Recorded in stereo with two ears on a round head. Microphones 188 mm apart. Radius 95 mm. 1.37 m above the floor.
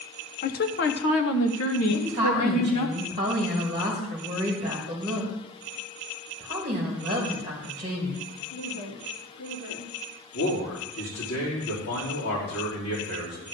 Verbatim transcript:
I took my time on the journey. Pollyanna lost her worried, baffled look. Pollyanna loved the talk of Jamie. War is today the final arbiter in the affairs of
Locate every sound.
0.4 s a woman speaking: 40° left (ahead or behind), 0.8 m; by 2.9 s 80° left, 1.9 m
1.9 s a woman speaking: 25° right (ahead or behind), 2.5 m
8.5 s a woman speaking: 80° left, 2.5 m
10.3 s a man speaking: 70° left (ahead or behind), 3.5 m